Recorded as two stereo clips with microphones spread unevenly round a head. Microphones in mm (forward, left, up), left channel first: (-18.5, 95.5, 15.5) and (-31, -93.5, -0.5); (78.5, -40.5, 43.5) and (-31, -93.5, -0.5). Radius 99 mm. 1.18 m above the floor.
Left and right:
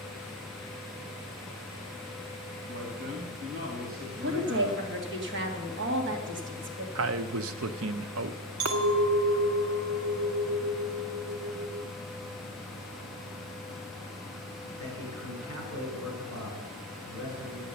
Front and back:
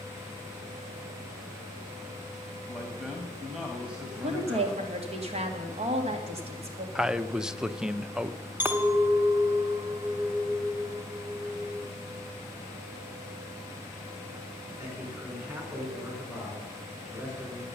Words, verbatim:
What would it take for her to be traveling all that distance for the I was looking out.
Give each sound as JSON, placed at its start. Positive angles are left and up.
{"t": 2.7, "sound": "a man speaking", "azimuth_deg": -75, "distance_m": 2.0}
{"t": 4.2, "sound": "a woman speaking", "azimuth_deg": -120, "distance_m": 1.9}
{"t": 7.0, "sound": "a man speaking", "azimuth_deg": -70, "distance_m": 0.6}
{"t": 8.6, "sound": "a clink", "azimuth_deg": -75, "distance_m": 1.1}
{"t": 14.8, "sound": "a man speaking", "azimuth_deg": -85, "distance_m": 5.5}